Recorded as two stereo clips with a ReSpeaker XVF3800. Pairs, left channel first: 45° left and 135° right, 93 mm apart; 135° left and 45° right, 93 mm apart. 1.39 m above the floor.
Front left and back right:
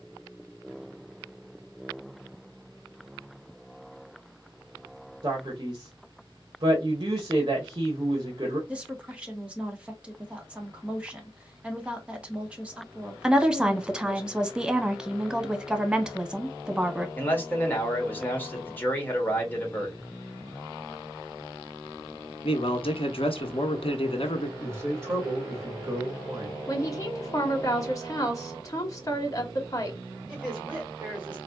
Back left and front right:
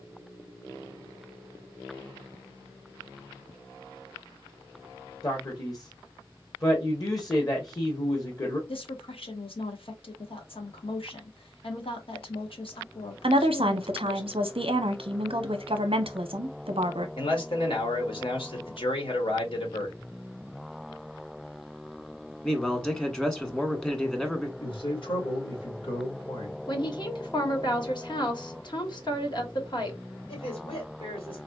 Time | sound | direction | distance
5.2 | a man speaking | straight behind | 1.1 m
8.7 | a woman speaking | 150° left | 1.1 m
13.2 | a woman speaking | 55° right | 0.8 m
17.2 | a man speaking | 115° left | 1.4 m
22.4 | a man speaking | 55° left | 1.2 m
24.6 | a man speaking | 160° left | 2 m
26.7 | a woman speaking | 100° left | 1.3 m
30.3 | a man speaking | 150° left | 2.5 m